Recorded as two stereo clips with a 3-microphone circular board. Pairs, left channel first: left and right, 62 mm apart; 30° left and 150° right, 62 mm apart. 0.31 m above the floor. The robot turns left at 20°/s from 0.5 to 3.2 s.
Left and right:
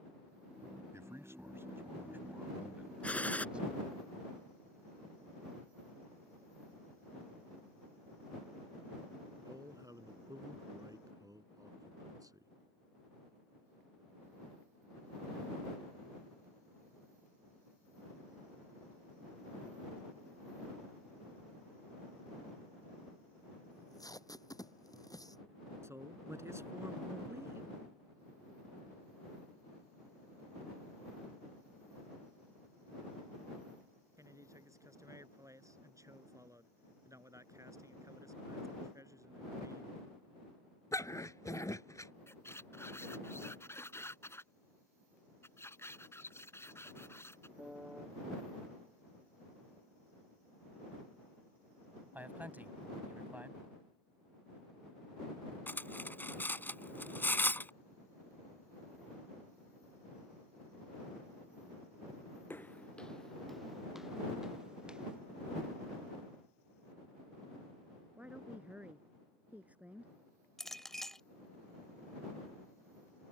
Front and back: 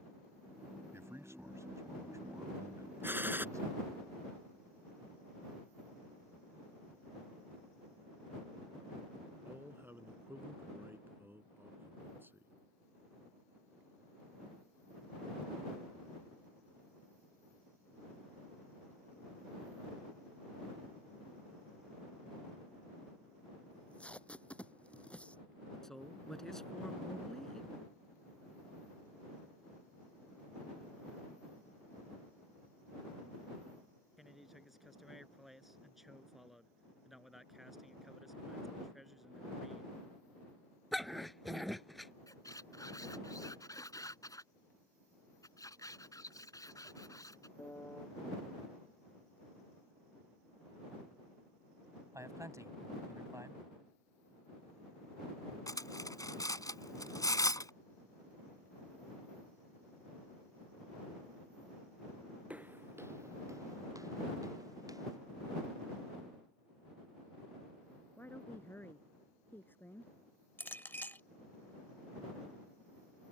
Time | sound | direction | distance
0.9 | a man speaking | 115° right | ?
3.0 | a gunshot | 160° left | ?
9.4 | a man speaking | 95° right | ?
23.7 | tape being pulled | 105° left | ?
25.8 | a man speaking | 50° right | ?
34.2 | a man speaking | 60° right | ?
40.9 | a dog barking | 120° left | ?
42.3 | a squeak | 45° left | ?
47.6 | a piano | 20° right | ?
52.1 | a man speaking | 145° right | ?
55.7 | cutlery clinking | 35° left | ?
62.5 | footsteps | 145° left | ?
68.2 | a woman speaking | 25° right | ?
70.6 | a clink | 10° left | ?